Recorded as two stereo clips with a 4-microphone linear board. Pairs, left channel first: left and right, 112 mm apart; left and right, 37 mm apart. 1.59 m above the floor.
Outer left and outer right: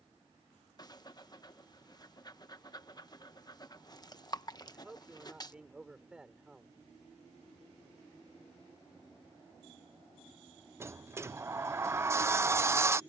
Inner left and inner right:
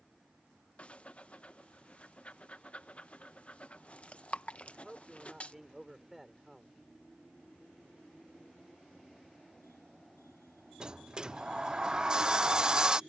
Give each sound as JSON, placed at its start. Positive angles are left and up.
{"t": 0.8, "sound": "breathing", "side_deg": 35}
{"t": 4.7, "sound": "a man speaking", "side_deg": -10}
{"t": 10.8, "sound": "a sliding door", "side_deg": -25}